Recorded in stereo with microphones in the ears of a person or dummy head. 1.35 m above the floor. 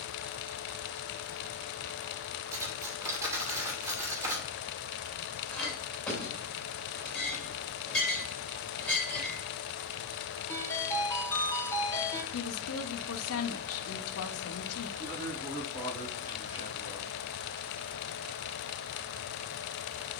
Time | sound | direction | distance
2.5 | cutlery clinking | 15° right (ahead or behind) | 2.5 m
5.5 | a clink | 5° left (ahead or behind) | 5.5 m
10.5 | a ringtone | 15° left (ahead or behind) | 2.5 m
12.3 | a woman speaking | 85° left | 1.6 m
15.0 | a man speaking | 15° right (ahead or behind) | 4.5 m